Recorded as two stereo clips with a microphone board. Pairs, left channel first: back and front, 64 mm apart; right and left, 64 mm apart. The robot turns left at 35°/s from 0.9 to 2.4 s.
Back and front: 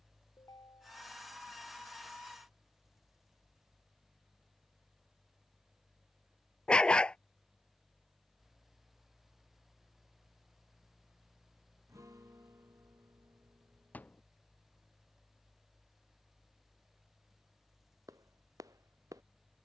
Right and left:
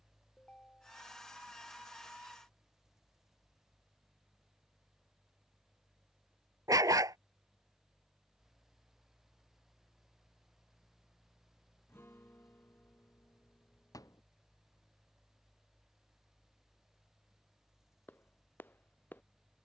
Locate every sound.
0.4 s a ringtone: 165° right; by 1.1 s 170° right
6.7 s a dog barking: 105° left
11.9 s a guitar: 35° right
13.9 s a thud: 115° right
18.1 s a clap: 30° right